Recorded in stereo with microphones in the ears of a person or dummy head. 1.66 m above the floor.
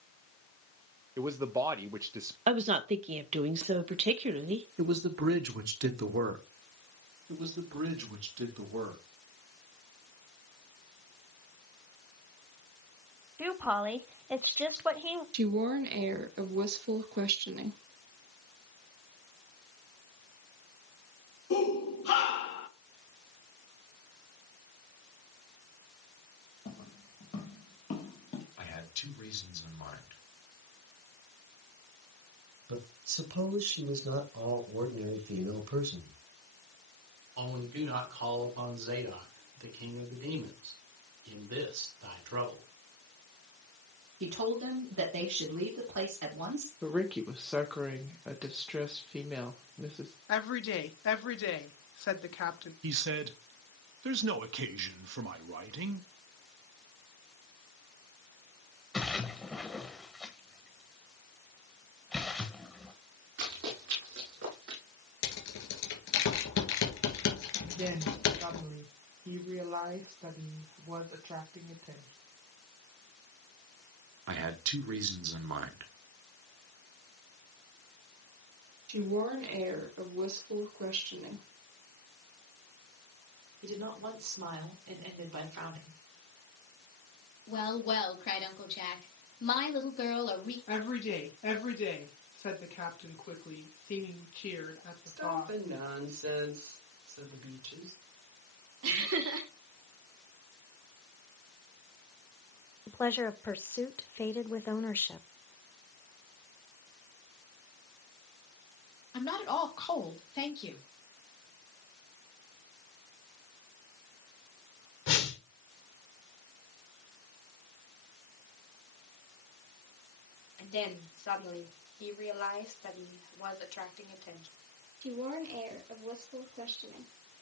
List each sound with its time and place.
1.2 s a man speaking: 20° right (ahead or behind), 0.6 m
2.5 s a woman speaking: 35° right (ahead or behind), 0.7 m
4.8 s a man speaking: 45° right (ahead or behind), 0.8 m
7.3 s a man speaking: 70° right (ahead or behind), 1.7 m
13.4 s a woman speaking: 5° right (ahead or behind), 0.7 m
15.3 s a woman speaking: 55° right (ahead or behind), 0.8 m
21.5 s a shout: 60° left (ahead or behind), 1.5 m
26.6 s footsteps: 50° left (ahead or behind), 3 m; by 28.5 s 35° left (ahead or behind), 2 m
28.6 s a man speaking: 60° left (ahead or behind), 4.5 m
32.7 s a man speaking: 75° right (ahead or behind), 1.6 m
37.4 s a man speaking: 90° right, 4 m
44.2 s a woman speaking: 70° right (ahead or behind), 2.5 m
46.8 s a woman speaking: 5° right (ahead or behind), 1.0 m
50.3 s a woman speaking: 65° left (ahead or behind), 0.9 m
52.8 s a man speaking: 60° right (ahead or behind), 0.8 m
58.9 s a splash: 5° left (ahead or behind), 0.9 m
63.4 s running footsteps: 60° right (ahead or behind), 4.5 m; by 64.8 s 65° right (ahead or behind), 4 m
65.2 s a rattle: 80° left, 2.5 m
67.6 s a woman speaking: 35° right (ahead or behind), 1.6 m
74.3 s a man speaking: 60° right (ahead or behind), 1.0 m
78.9 s a woman speaking: 75° right (ahead or behind), 2.5 m
83.6 s a woman speaking: 80° right, 3.5 m
87.5 s a woman speaking: 45° left (ahead or behind), 3 m
90.7 s a woman speaking: 40° left (ahead or behind), 2 m
95.1 s a woman speaking: 80° right, 3 m
98.8 s laughter: 65° right (ahead or behind), 1.3 m
102.9 s a woman speaking: 15° left (ahead or behind), 0.5 m
109.1 s a woman speaking: 25° left (ahead or behind), 2.0 m
115.1 s a whoosh: 75° left (ahead or behind), 1.2 m
120.6 s a woman speaking: 75° left (ahead or behind), 4 m
125.0 s a woman speaking: 45° right (ahead or behind), 2.5 m